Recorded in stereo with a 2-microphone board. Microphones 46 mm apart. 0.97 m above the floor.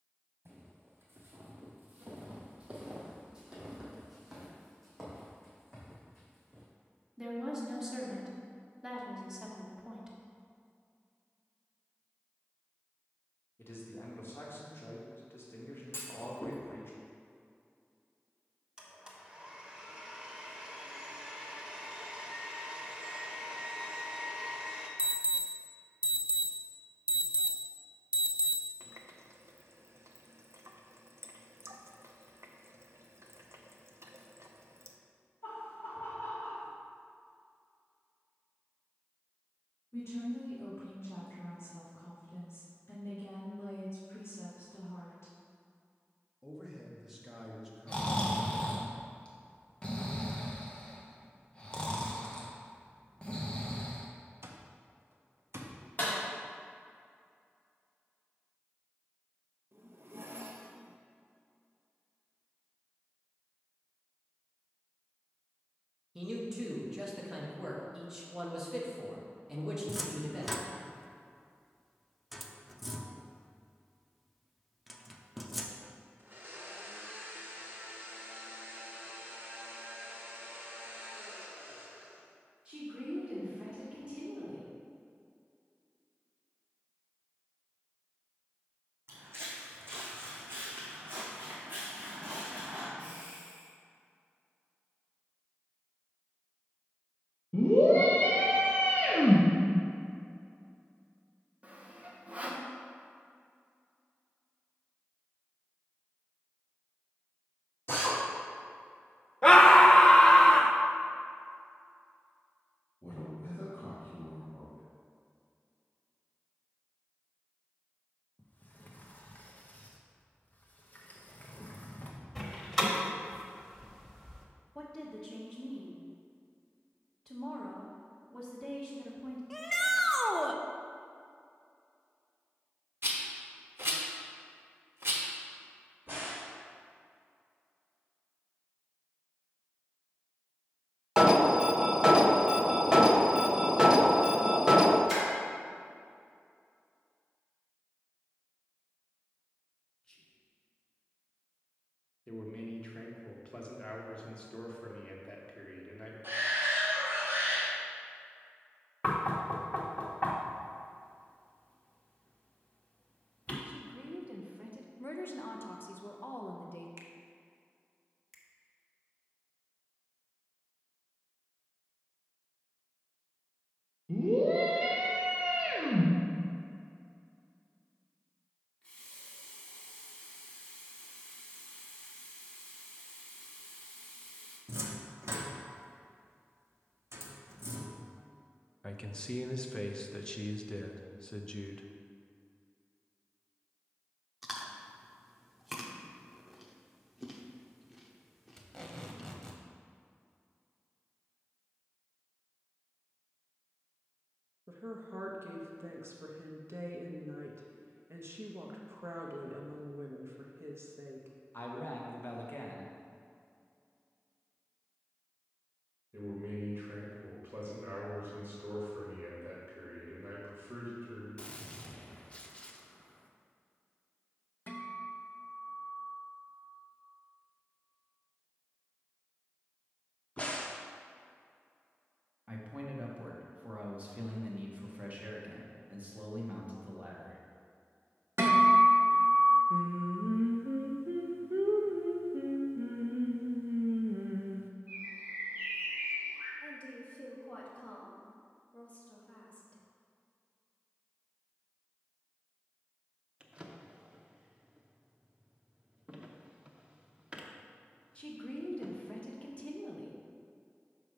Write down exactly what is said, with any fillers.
There was no servant. That was a separate point. It is the Anglo-Saxon trait that distinguishes all great preaching. We turn to the opening chapter on self-confidence and again lay its precepts to heart. Overhead, the sky was covered. He knew, too, just the kind of work each one was fit for, and which he could do the best. She grieved and fretted continually. What a weathercock you are, Morgan. What did the change mean? Tomorrow was the day she had appointed. No! There were many tranquil, pleasant hours in store for me at that period, and I... She grieved and fretted. Murders and autopsies were all in the date. I can see in his face that she is dead, said Jude. But her heart gave thanks for him day and night, and she walked proudly among women for his sake. I rang the bell again. There were many tranquil, pleasant hours in store for me at that period, and I preferred to... I pointed upward, for I was feeling the need for fresh air again, and slowly mounted the ladder. Quite calm? Rostov asked. She grieved and fretted continually.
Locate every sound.
0.5 s footsteps: 60° right (ahead or behind), 1.8 m; by 6.6 s 15° left (ahead or behind), 3.5 m
7.2 s a woman speaking: 15° right (ahead or behind), 1.3 m
13.6 s a man speaking: 60° left (ahead or behind), 1.3 m
15.9 s a clunk: 65° left (ahead or behind), 0.9 m
18.8 s a blender: 20° right (ahead or behind), 1.1 m
25.0 s an alarm: 30° right (ahead or behind), 0.8 m
28.8 s a running tap: 75° right (ahead or behind), 0.5 m
35.4 s laughter: 60° left (ahead or behind), 1.7 m
39.9 s a woman speaking: 80° left, 2.5 m
46.4 s a man speaking: 5° right (ahead or behind), 1.3 m
47.9 s snoring: 20° left (ahead or behind), 0.9 m
54.4 s an alarm clock: 70° right (ahead or behind), 0.7 m
56.0 s a clap: 40° left (ahead or behind), 2 m
59.7 s a zipper: 65° right (ahead or behind), 0.7 m
66.2 s a man speaking: 10° right (ahead or behind), 1.3 m
69.9 s a cupboard door: centre (ahead or behind), 0.5 m
76.2 s a blender: 50° right (ahead or behind), 1.1 m
82.7 s a woman speaking: 25° right (ahead or behind), 2 m
89.1 s footsteps: 60° right (ahead or behind), 1.9 m; by 92.9 s 30° right (ahead or behind), 3 m
93.0 s breathing: 30° right (ahead or behind), 2.5 m
97.5 s a scream: 55° left (ahead or behind), 1.2 m
101.6 s sawing: 35° right (ahead or behind), 0.8 m
107.9 s a drill: 60° left (ahead or behind), 2 m
109.4 s a scream: 15° left (ahead or behind), 0.6 m
113.0 s a man speaking: 40° left (ahead or behind), 2 m
118.4 s a sliding door: 35° left (ahead or behind), 0.7 m
122.3 s a door slam: 5° left (ahead or behind), 1.3 m
124.8 s a woman speaking: 5° left (ahead or behind), 1.1 m
129.5 s a shout: centre (ahead or behind), 0.6 m
133.0 s a rattle: 60° right (ahead or behind), 1.1 m
136.1 s a crack: 40° right (ahead or behind), 2.5 m
141.2 s an alarm: 15° right (ahead or behind), 0.5 m
145.1 s a splash: centre (ahead or behind), 2 m
150.0 s whispering: 15° left (ahead or behind), 0.9 m
152.3 s a man speaking: 20° left (ahead or behind), 1.0 m
156.2 s a shout: 50° right (ahead or behind), 1.7 m
159.0 s knocking: 30° left (ahead or behind), 1.0 m
163.7 s a woman speaking: 35° right (ahead or behind), 0.8 m
165.0 s a woman speaking: 50° left (ahead or behind), 0.7 m
167.0 s a finger snap: 70° right (ahead or behind), 0.5 m
168.3 s a finger snap: 5° right (ahead or behind), 0.9 m
174.1 s a scream: 25° right (ahead or behind), 1.2 m
178.8 s a running tap: 25° left (ahead or behind), 1.5 m
184.7 s a cupboard door: 80° right, 0.9 m
188.8 s a man speaking: 20° left (ahead or behind), 0.6 m
194.4 s chewing: centre (ahead or behind), 0.7 m
198.6 s tape being pulled: 15° left (ahead or behind), 0.9 m
204.7 s a woman speaking: 70° right (ahead or behind), 0.8 m
211.5 s a man speaking: 50° left (ahead or behind), 0.9 m
216.1 s a man speaking: 60° right (ahead or behind), 1.6 m
221.4 s a gunshot: 30° left (ahead or behind), 0.5 m
224.7 s a guitar: 40° left (ahead or behind), 0.7 m
230.4 s a crack: 30° left (ahead or behind), 0.7 m
232.5 s a man speaking: 35° right (ahead or behind), 1.0 m
238.4 s a guitar: 70° right (ahead or behind), 0.9 m
239.7 s singing: 65° right (ahead or behind), 0.6 m
244.9 s a bird: 40° right (ahead or behind), 2.5 m
246.6 s a woman speaking: 30° left (ahead or behind), 1.4 m
253.4 s a drawer: 25° right (ahead or behind), 0.7 m
258.1 s a woman speaking: 25° left (ahead or behind), 1.0 m